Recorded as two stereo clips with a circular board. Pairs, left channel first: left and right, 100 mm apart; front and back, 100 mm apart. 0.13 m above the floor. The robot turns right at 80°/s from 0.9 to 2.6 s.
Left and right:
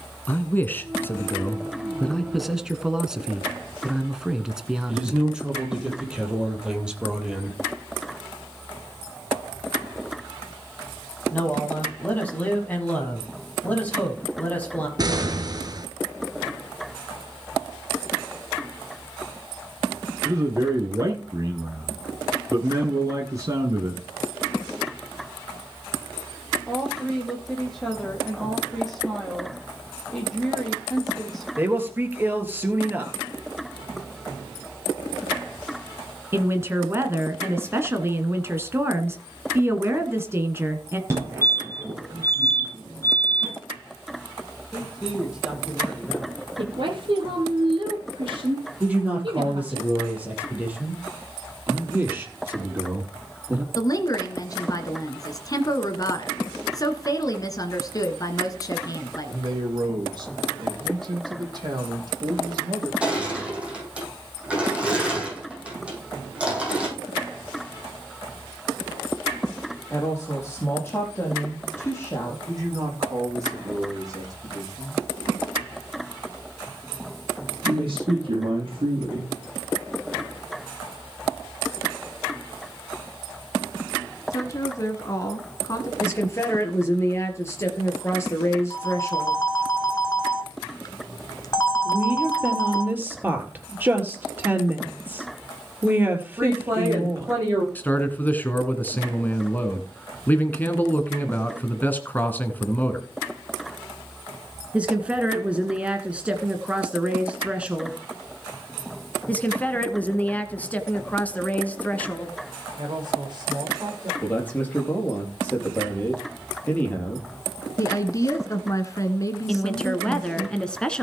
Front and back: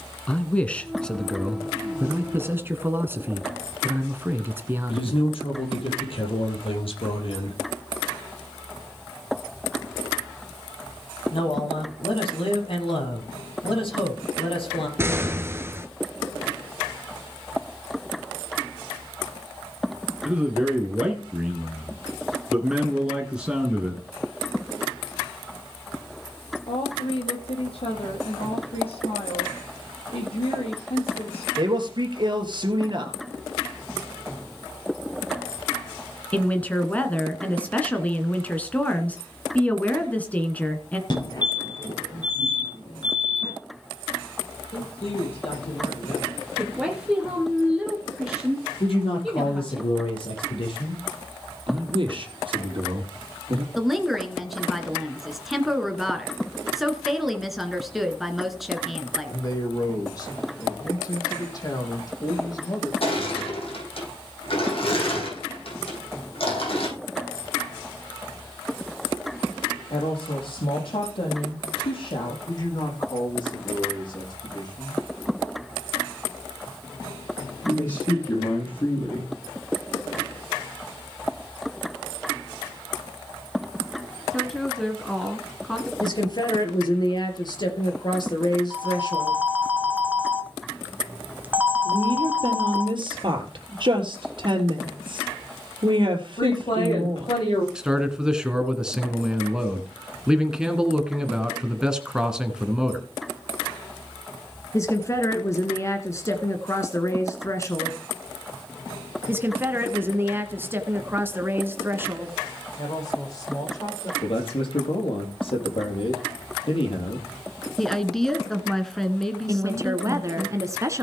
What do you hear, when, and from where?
0.3 s a man speaking: 60° left, 1.3 m; by 5.2 s 165° right, 1.3 m
4.9 s a man speaking: 10° right, 3.5 m
11.3 s a man speaking: 15° left, 5 m
15.0 s an explosion: 120° right, 1.2 m
20.2 s a man speaking: 105° right, 1.8 m
26.7 s a woman speaking: straight ahead, 5.5 m
31.6 s a man speaking: 155° right, 3 m
36.3 s a woman speaking: 60° right, 1.8 m
41.1 s a fire alarm: 30° right, 5 m
44.7 s a man speaking: 10° right, 6 m
46.6 s a woman speaking: 90° right, 2.5 m
48.8 s a man speaking: 15° right, 5.5 m
51.7 s a man speaking: 155° right, 3 m
53.8 s a woman speaking: 95° left, 2.0 m
59.3 s a man speaking: 50° right, 4.5 m
63.0 s crushing: 10° right, 6.5 m
69.9 s a woman speaking: 15° left, 4 m
72.5 s a man speaking: 40° right, 6.5 m
77.6 s a man speaking: 55° right, 4.5 m
84.3 s a woman speaking: 85° left, 1.5 m
86.0 s a woman speaking: 30° left, 3 m
88.7 s a phone ringing: 115° left, 1.2 m
91.8 s a woman speaking: 155° right, 3.5 m
96.4 s a woman speaking: 30° right, 8 m
97.8 s a man speaking: 115° left, 1.6 m
104.7 s a woman speaking: 25° right, 1.2 m
109.3 s a woman speaking: 145° left, 1.4 m
112.8 s a woman speaking: 50° right, 6.5 m
114.2 s a man speaking: 20° left, 4 m
117.8 s a woman speaking: 85° left, 1.2 m
119.5 s a woman speaking: 160° left, 1.4 m